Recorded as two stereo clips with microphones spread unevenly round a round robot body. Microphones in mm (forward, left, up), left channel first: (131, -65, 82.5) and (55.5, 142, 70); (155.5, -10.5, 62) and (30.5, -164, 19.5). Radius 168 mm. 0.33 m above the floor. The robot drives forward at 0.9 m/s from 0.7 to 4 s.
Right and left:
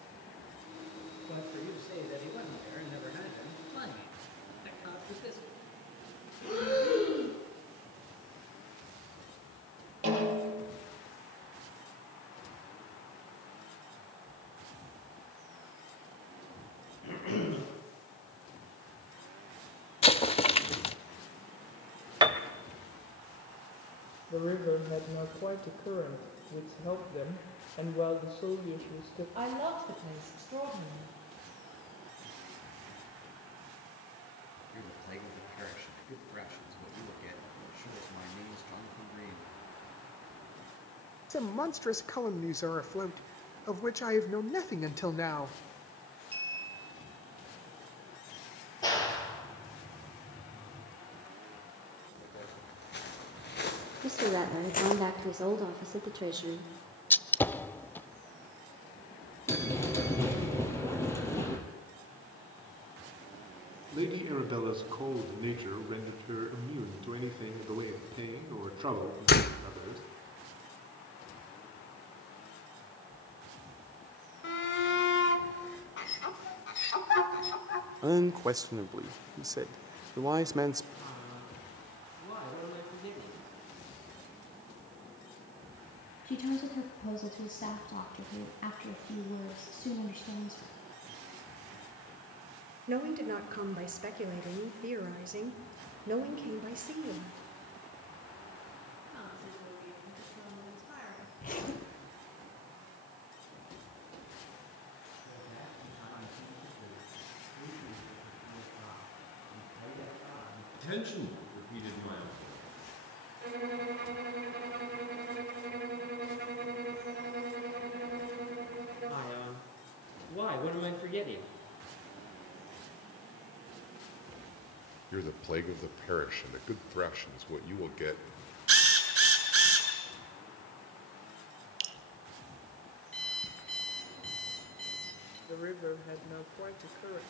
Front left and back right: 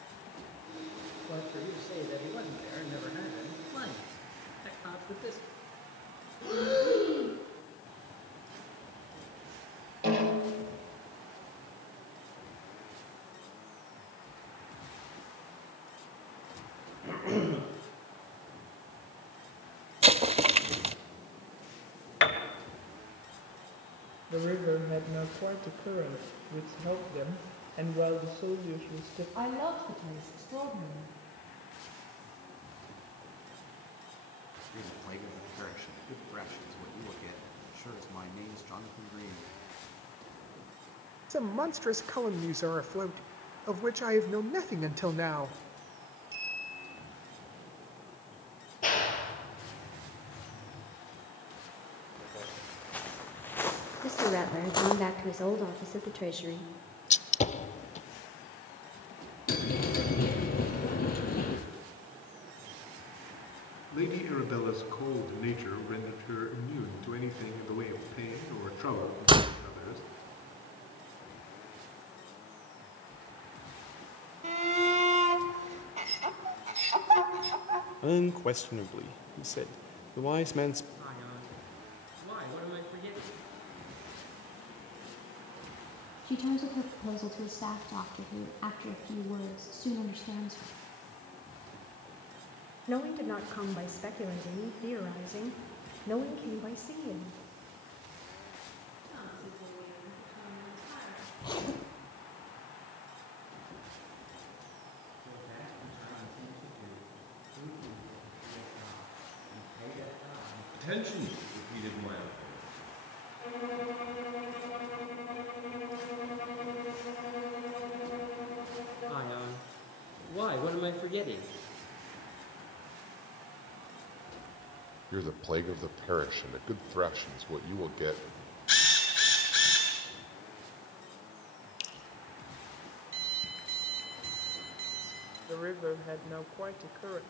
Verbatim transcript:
But for you to say that he wasn't there and never had been, lying. That cloud's the biscuit. The river had now quite a current, which helped them, and while the soldiers were still... I love the place extraordinarily. Being a plague of the parish and a good thrashing is what you will get. I'm sure as my name's Jonathan Green. Some monstrous calumnies are afloat, of which I have known nothing until now. Mister Rattler had gone back to his old office at the Treasury. Lady Arabella's cold nature rendered her immune to anything in the way of pain or trouble from others. Unquestionably, he said, the wise man... Sp- uh, why? What am I forgetting? She turns with her proposal to a staff doctor who, after a few words, soon understands her. Knowing did not come by speculating, theorizing. Knowing came by singular. Comes, says William, to come entire. For that which I intend to do, prove reasonable to fear of God, and pray that God... Attention, repeated mildly. Ion. Why? What am I forgetting? You're the plague of the parish, and a good thrashing is what you will get. The river had now quite a current,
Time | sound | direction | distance
1.3 | a man speaking | 20° right | 8 m
6.4 | breathing | 20° right | 8.5 m
10.0 | a snare drum | 175° left | 9 m
17.0 | a cough | 55° right | 9 m
20.0 | an explosion | 125° right | 0.6 m
22.2 | a piano | 45° left | 2.0 m
24.3 | a woman speaking | 135° right | 1.6 m
29.4 | a woman speaking | 165° left | 2 m
34.7 | a man speaking | 25° right | 4 m
41.3 | a man speaking | 135° right | 0.9 m
46.3 | a clink | straight behind | 5 m
48.8 | a clap | 5° left | 6 m
52.1 | footsteps | 35° right | 6 m
54.0 | a woman speaking | 155° left | 1.5 m
57.1 | a gunshot | 10° left | 0.6 m
59.5 | a bell | 10° left | 5.5 m
63.9 | a man speaking | 45° left | 4 m
69.3 | a door slam | 90° right | 0.7 m
74.4 | a shout | 95° right | 2.5 m
78.0 | a man speaking | 70° left | 0.9 m
81.0 | a man speaking | 145° right | 4.5 m
86.2 | a woman speaking | 15° right | 3 m
92.9 | a woman speaking | 140° left | 2.0 m
99.1 | a woman speaking | 165° right | 9 m
101.4 | a zipper | 20° right | 4 m
105.2 | a man speaking | 105° right | 6.5 m
110.7 | a man speaking | 120° right | 6 m
113.4 | a violin | 110° left | 1.8 m
119.1 | a man speaking | 15° right | 5 m
125.1 | a man speaking | 95° right | 1.3 m
128.7 | a drill | 100° left | 3 m
131.8 | dripping | 80° left | 0.9 m
133.1 | an alarm clock | 155° right | 3 m
135.5 | a woman speaking | 65° right | 1.6 m